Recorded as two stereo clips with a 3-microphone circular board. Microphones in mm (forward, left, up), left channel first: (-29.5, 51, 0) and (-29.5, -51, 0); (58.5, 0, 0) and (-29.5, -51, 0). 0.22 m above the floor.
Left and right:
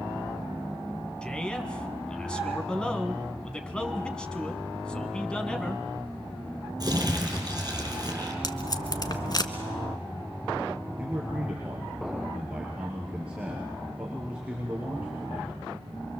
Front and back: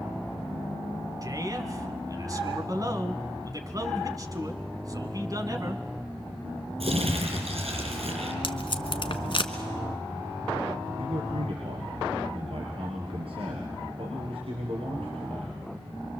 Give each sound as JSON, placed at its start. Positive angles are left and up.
{"t": 1.2, "sound": "a man speaking", "azimuth_deg": 170, "distance_m": 2.0}
{"t": 6.8, "sound": "crumpling", "azimuth_deg": -140, "distance_m": 5.5}
{"t": 8.4, "sound": "tape being pulled", "azimuth_deg": 50, "distance_m": 1.5}
{"t": 11.0, "sound": "a man speaking", "azimuth_deg": -170, "distance_m": 4.5}